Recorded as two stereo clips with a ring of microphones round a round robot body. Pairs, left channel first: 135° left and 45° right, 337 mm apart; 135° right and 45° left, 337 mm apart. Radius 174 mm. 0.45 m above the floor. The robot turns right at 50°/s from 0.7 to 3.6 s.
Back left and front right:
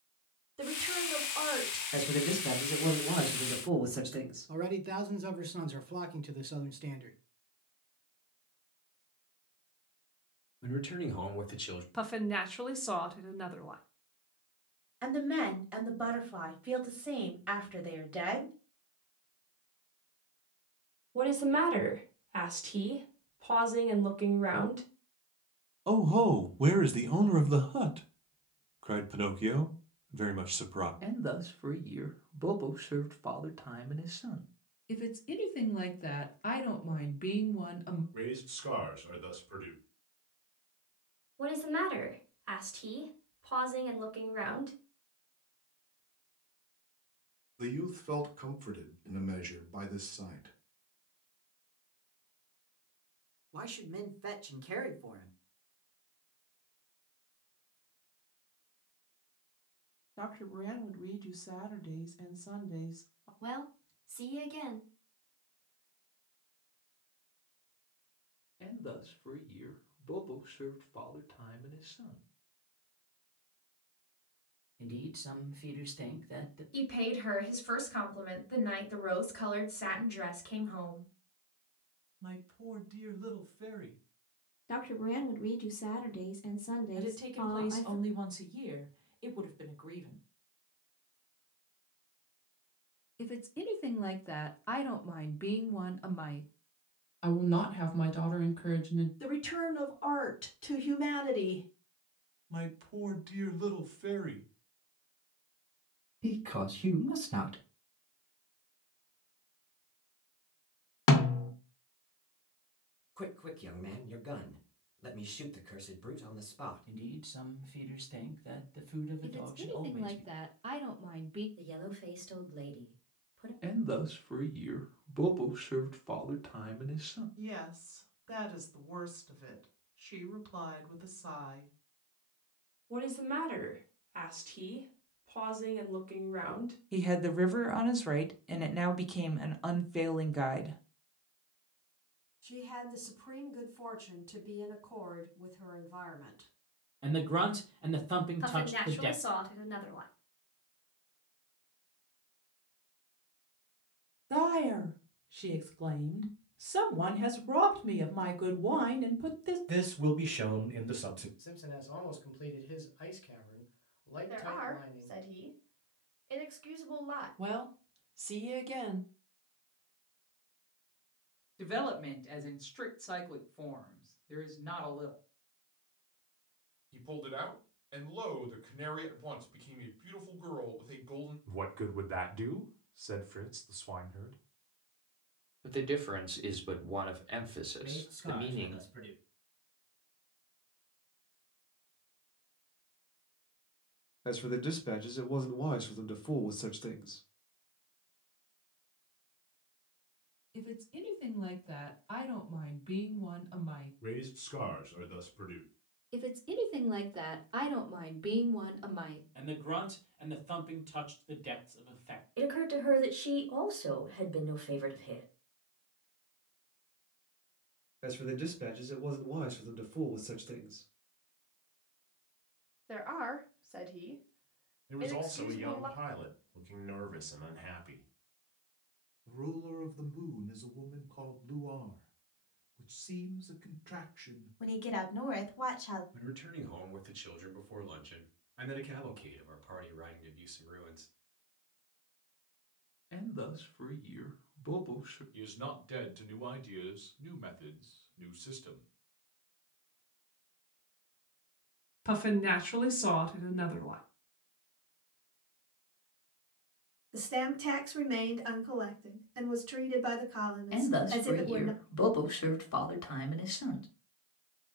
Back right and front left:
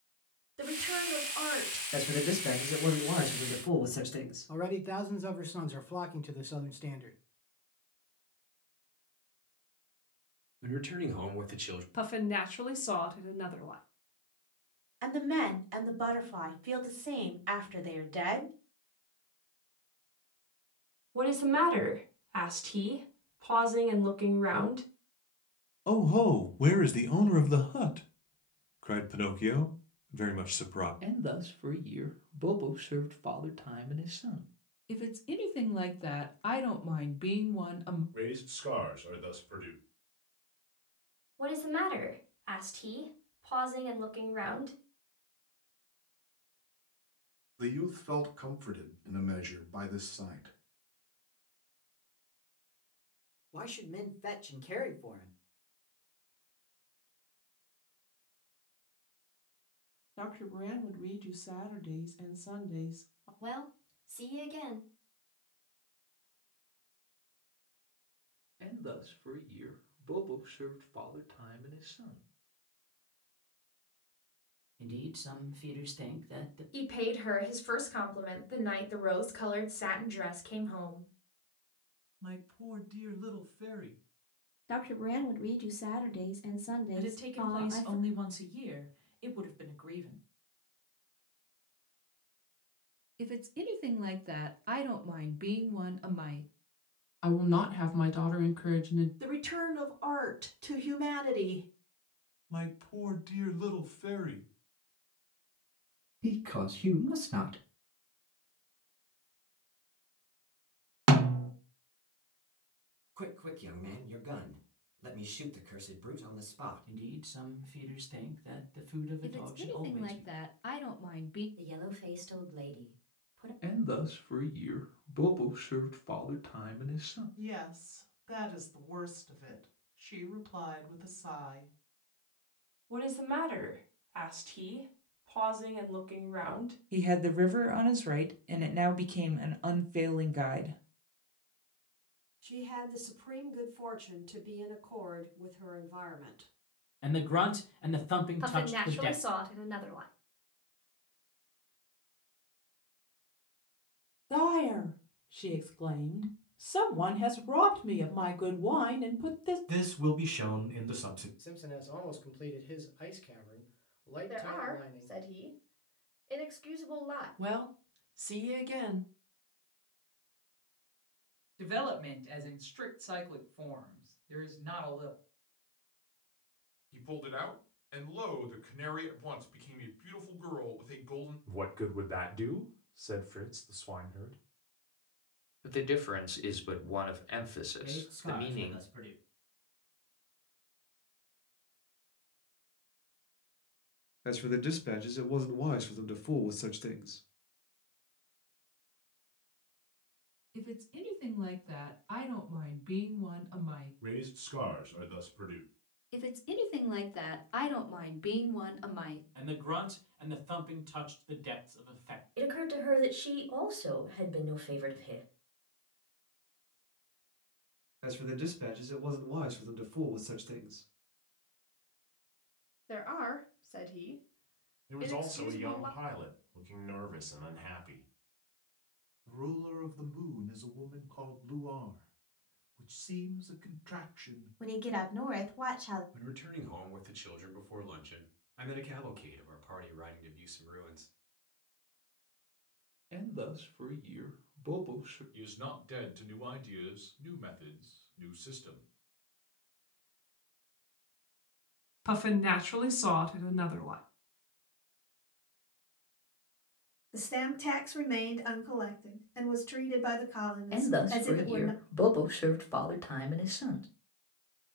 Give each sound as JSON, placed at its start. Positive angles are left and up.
{"t": 0.6, "sound": "a woman speaking", "azimuth_deg": 20, "distance_m": 1.6}
{"t": 1.9, "sound": "a man speaking", "azimuth_deg": 180, "distance_m": 1.5}
{"t": 4.5, "sound": "a man speaking", "azimuth_deg": -60, "distance_m": 0.7}
{"t": 10.6, "sound": "a man speaking", "azimuth_deg": 75, "distance_m": 1.2}
{"t": 11.9, "sound": "a woman speaking", "azimuth_deg": -140, "distance_m": 0.8}
{"t": 15.0, "sound": "a woman speaking", "azimuth_deg": 40, "distance_m": 1.9}
{"t": 21.1, "sound": "a woman speaking", "azimuth_deg": 20, "distance_m": 1.4}
{"t": 25.9, "sound": "a man speaking", "azimuth_deg": -100, "distance_m": 0.7}
{"t": 31.0, "sound": "a man speaking", "azimuth_deg": 25, "distance_m": 0.7}
{"t": 34.9, "sound": "a woman speaking", "azimuth_deg": 170, "distance_m": 0.9}
{"t": 38.1, "sound": "a man speaking", "azimuth_deg": 0, "distance_m": 2.0}
{"t": 41.4, "sound": "a woman speaking", "azimuth_deg": -5, "distance_m": 2.5}
{"t": 47.6, "sound": "a man speaking", "azimuth_deg": 15, "distance_m": 1.7}
{"t": 53.5, "sound": "a man speaking", "azimuth_deg": -70, "distance_m": 1.0}
{"t": 60.2, "sound": "a woman speaking", "azimuth_deg": -170, "distance_m": 1.0}
{"t": 63.4, "sound": "a woman speaking", "azimuth_deg": -20, "distance_m": 1.8}
{"t": 68.6, "sound": "a man speaking", "azimuth_deg": 70, "distance_m": 1.1}
{"t": 74.8, "sound": "a man speaking", "azimuth_deg": 15, "distance_m": 2.5}
{"t": 76.7, "sound": "a woman speaking", "azimuth_deg": 180, "distance_m": 1.7}
{"t": 82.2, "sound": "a man speaking", "azimuth_deg": -5, "distance_m": 2.5}
{"t": 84.7, "sound": "a woman speaking", "azimuth_deg": -175, "distance_m": 0.8}
{"t": 87.0, "sound": "a woman speaking", "azimuth_deg": 30, "distance_m": 1.7}
{"t": 93.2, "sound": "a woman speaking", "azimuth_deg": 60, "distance_m": 0.7}
{"t": 97.2, "sound": "a woman speaking", "azimuth_deg": -155, "distance_m": 1.3}
{"t": 99.2, "sound": "a woman speaking", "azimuth_deg": 85, "distance_m": 1.6}
{"t": 102.5, "sound": "a man speaking", "azimuth_deg": -95, "distance_m": 1.3}
{"t": 106.2, "sound": "a man speaking", "azimuth_deg": 25, "distance_m": 2.5}
{"t": 111.1, "sound": "a snare drum", "azimuth_deg": 90, "distance_m": 0.6}
{"t": 113.2, "sound": "a man speaking", "azimuth_deg": 45, "distance_m": 2.5}
{"t": 116.9, "sound": "a man speaking", "azimuth_deg": 15, "distance_m": 2.5}
{"t": 119.2, "sound": "a woman speaking", "azimuth_deg": -105, "distance_m": 0.8}
{"t": 121.6, "sound": "a woman speaking", "azimuth_deg": 5, "distance_m": 2.0}
{"t": 123.6, "sound": "a man speaking", "azimuth_deg": -135, "distance_m": 1.3}
{"t": 127.4, "sound": "a woman speaking", "azimuth_deg": -5, "distance_m": 2.5}
{"t": 132.9, "sound": "a woman speaking", "azimuth_deg": 15, "distance_m": 2.0}
{"t": 136.9, "sound": "a woman speaking", "azimuth_deg": 45, "distance_m": 0.8}
{"t": 142.4, "sound": "a woman speaking", "azimuth_deg": 40, "distance_m": 2.5}
{"t": 147.0, "sound": "a man speaking", "azimuth_deg": -110, "distance_m": 0.9}
{"t": 148.4, "sound": "a woman speaking", "azimuth_deg": 130, "distance_m": 1.3}
{"t": 154.3, "sound": "a woman speaking", "azimuth_deg": -70, "distance_m": 1.3}
{"t": 159.7, "sound": "a man speaking", "azimuth_deg": 10, "distance_m": 2.0}
{"t": 161.4, "sound": "a man speaking", "azimuth_deg": 170, "distance_m": 1.5}
{"t": 164.3, "sound": "a woman speaking", "azimuth_deg": -30, "distance_m": 1.4}
{"t": 167.4, "sound": "a woman speaking", "azimuth_deg": 15, "distance_m": 1.0}
{"t": 171.6, "sound": "a woman speaking", "azimuth_deg": 45, "distance_m": 2.0}
{"t": 176.9, "sound": "a man speaking", "azimuth_deg": -115, "distance_m": 1.7}
{"t": 181.5, "sound": "a man speaking", "azimuth_deg": -25, "distance_m": 1.2}
{"t": 185.6, "sound": "a man speaking", "azimuth_deg": -115, "distance_m": 1.1}
{"t": 187.8, "sound": "a man speaking", "azimuth_deg": 15, "distance_m": 2.5}
{"t": 194.2, "sound": "a man speaking", "azimuth_deg": -160, "distance_m": 0.8}
{"t": 200.5, "sound": "a woman speaking", "azimuth_deg": 30, "distance_m": 2.5}
{"t": 204.0, "sound": "a man speaking", "azimuth_deg": 75, "distance_m": 1.4}
{"t": 206.1, "sound": "a woman speaking", "azimuth_deg": -120, "distance_m": 1.2}
{"t": 209.3, "sound": "a man speaking", "azimuth_deg": 20, "distance_m": 2.0}
{"t": 212.4, "sound": "a woman speaking", "azimuth_deg": 0, "distance_m": 1.9}
{"t": 218.0, "sound": "a man speaking", "azimuth_deg": 20, "distance_m": 2.5}
{"t": 222.9, "sound": "a woman speaking", "azimuth_deg": -125, "distance_m": 1.1}
{"t": 224.9, "sound": "a man speaking", "azimuth_deg": 5, "distance_m": 2.0}
{"t": 229.3, "sound": "a man speaking", "azimuth_deg": 15, "distance_m": 1.7}
{"t": 234.6, "sound": "a woman speaking", "azimuth_deg": 130, "distance_m": 1.1}
{"t": 236.1, "sound": "a man speaking", "azimuth_deg": 5, "distance_m": 2.0}
{"t": 243.1, "sound": "a man speaking", "azimuth_deg": 105, "distance_m": 1.1}
{"t": 245.3, "sound": "a man speaking", "azimuth_deg": 0, "distance_m": 1.7}
{"t": 252.1, "sound": "a woman speaking", "azimuth_deg": -165, "distance_m": 1.3}
{"t": 257.1, "sound": "a woman speaking", "azimuth_deg": -55, "distance_m": 1.6}
{"t": 260.7, "sound": "a man speaking", "azimuth_deg": 145, "distance_m": 1.2}